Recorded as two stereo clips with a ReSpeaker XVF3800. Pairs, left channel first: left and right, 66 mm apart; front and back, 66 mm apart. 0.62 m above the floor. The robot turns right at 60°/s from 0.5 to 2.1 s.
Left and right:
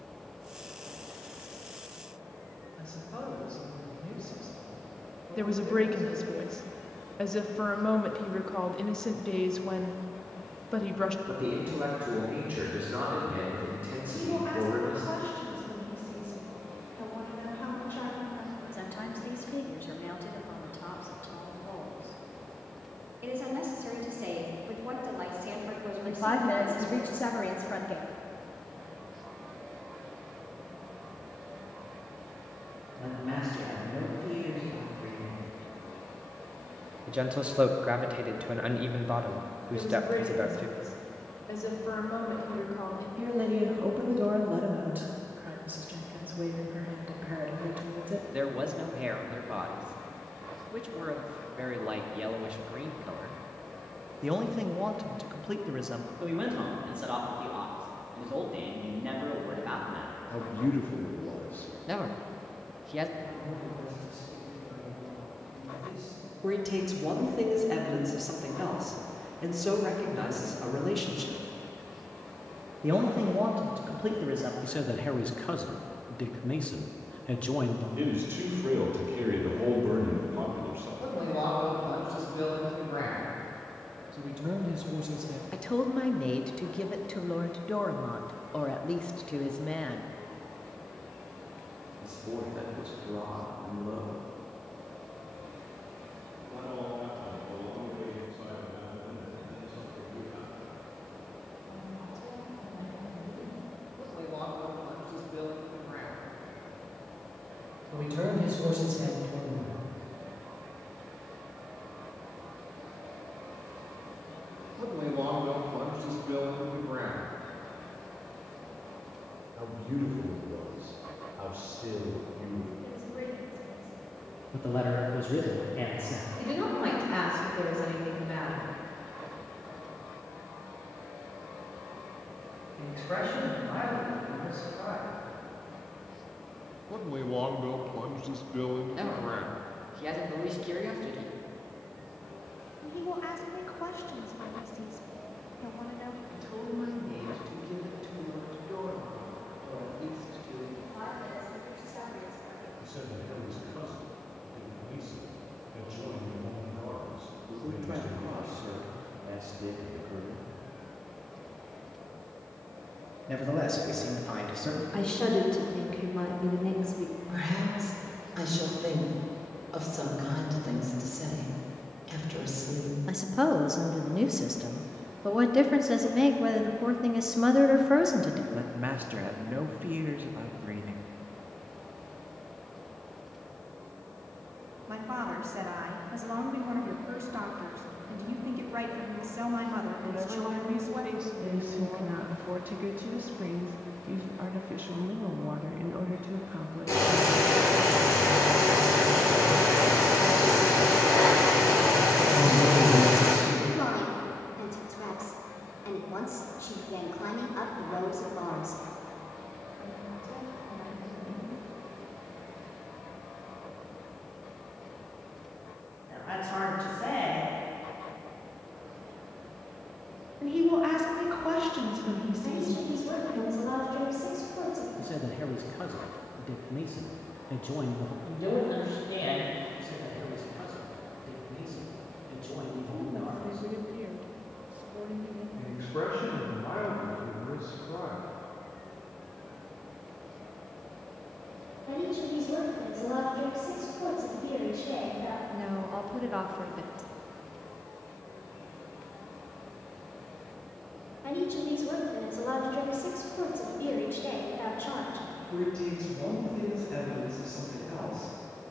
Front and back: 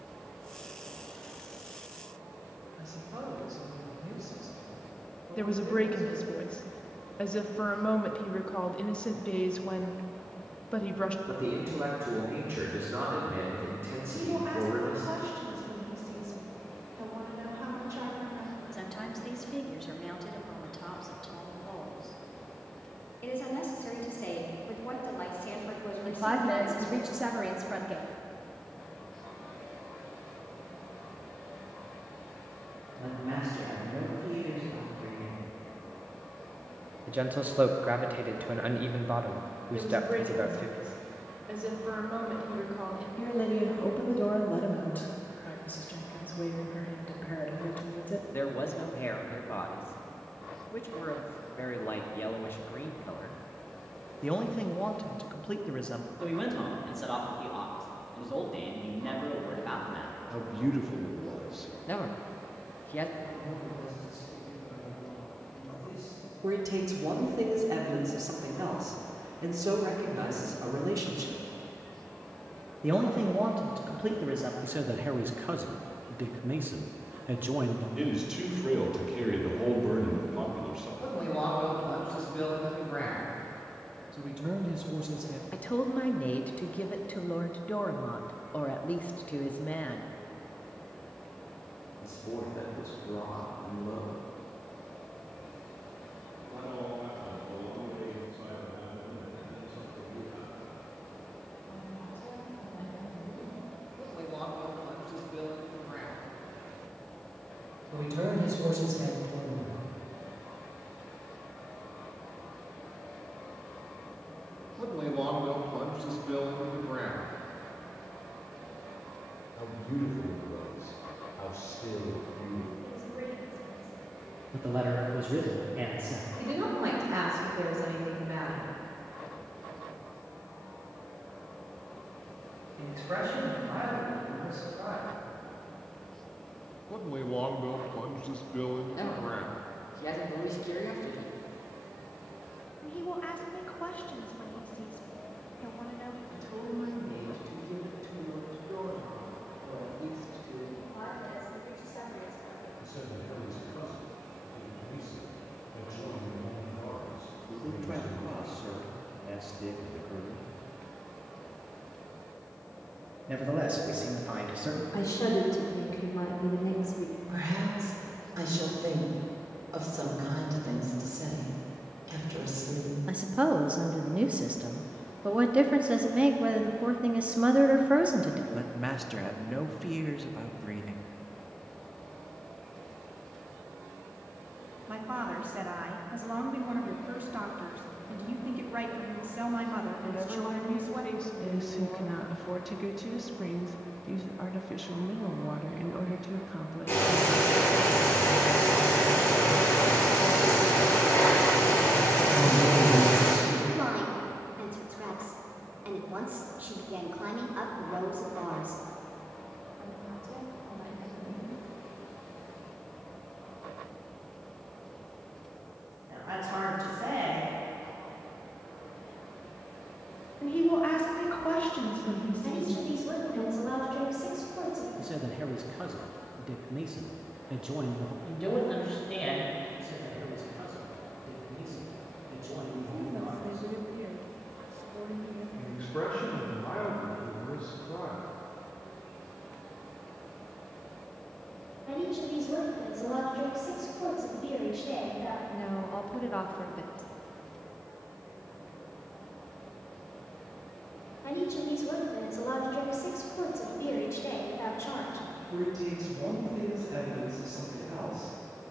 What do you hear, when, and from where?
2.8 s a woman speaking: 160° left, 1.9 m
5.4 s a woman speaking: 25° left, 0.5 m
11.3 s a man speaking: 145° right, 1.5 m
14.0 s a woman speaking: 145° left, 2.5 m
18.7 s a woman speaking: 80° left, 1.0 m
23.2 s a woman speaking: 45° right, 1.4 m
26.1 s a woman speaking: 110° left, 0.6 m
33.0 s a man speaking: 175° left, 1.4 m
37.1 s a man speaking: 140° right, 0.6 m
39.7 s a woman speaking: 115° left, 1.1 m
43.2 s a woman speaking: 45° right, 1.1 m
48.3 s a man speaking: 25° right, 0.8 m
54.2 s a man speaking: 30° right, 0.5 m
56.2 s a man speaking: 80° right, 1.2 m
60.3 s a man speaking: 100° left, 0.9 m
61.9 s a man speaking: 10° right, 0.6 m
63.2 s a man speaking: 25° left, 2.5 m
66.4 s a man speaking: straight behind, 1.3 m
72.8 s a man speaking: 130° right, 0.7 m
74.6 s a man speaking: 150° left, 0.6 m
78.0 s a man speaking: 105° right, 1.4 m
81.0 s a man speaking: 75° left, 3 m
84.1 s a man speaking: 135° right, 0.7 m
85.5 s a woman speaking: 30° left, 0.6 m
92.0 s a man speaking: 20° right, 1.3 m
96.5 s a man speaking: 165° right, 1.7 m
101.7 s a woman speaking: 55° left, 3 m
104.0 s a man speaking: 90° left, 1.3 m
107.9 s a man speaking: 155° right, 2.5 m
114.8 s a man speaking: 115° right, 1.1 m
119.6 s a man speaking: 20° right, 1.7 m
122.8 s a woman speaking: 135° left, 2.5 m
124.5 s a man speaking: 135° left, 0.8 m
126.4 s a woman speaking: 160° left, 2.5 m
132.8 s a man speaking: 150° left, 3.5 m
136.9 s a man speaking: 20° left, 0.6 m
138.9 s a man speaking: 15° right, 1.2 m
142.8 s a woman speaking: 60° left, 0.9 m
146.3 s a woman speaking: 170° right, 2.0 m
150.8 s a woman speaking: 5° right, 3.5 m
152.8 s a man speaking: 10° right, 2 m
157.5 s a man speaking: 105° right, 0.9 m
163.3 s a man speaking: 160° left, 1.2 m
164.9 s a woman speaking: 15° left, 1.3 m
167.3 s a woman speaking: straight behind, 1.9 m
173.1 s a woman speaking: 155° right, 0.6 m
178.5 s a man speaking: 90° right, 0.6 m
184.9 s a woman speaking: 125° right, 0.9 m
190.0 s a woman speaking: 45° right, 0.7 m
191.4 s a woman speaking: 95° right, 0.6 m
196.9 s boiling: 55° left, 3.5 m
202.3 s a man speaking: 160° left, 2.5 m
203.7 s a woman speaking: 125° left, 1.0 m
209.8 s a woman speaking: 140° left, 1.9 m
216.1 s a woman speaking: 155° left, 3.5 m
220.4 s a woman speaking: 20° right, 0.9 m
222.4 s a woman speaking: 100° left, 2.5 m
225.0 s a man speaking: 115° left, 0.6 m
228.2 s a man speaking: 80° left, 2.5 m
229.8 s a man speaking: 160° left, 2.0 m
232.7 s a woman speaking: 150° right, 0.8 m
235.6 s a man speaking: 60° left, 1.2 m
241.9 s a woman speaking: 95° left, 2.5 m
245.5 s a woman speaking: 35° right, 0.6 m
251.2 s a woman speaking: 35° left, 1.7 m
255.5 s a man speaking: 165° left, 3 m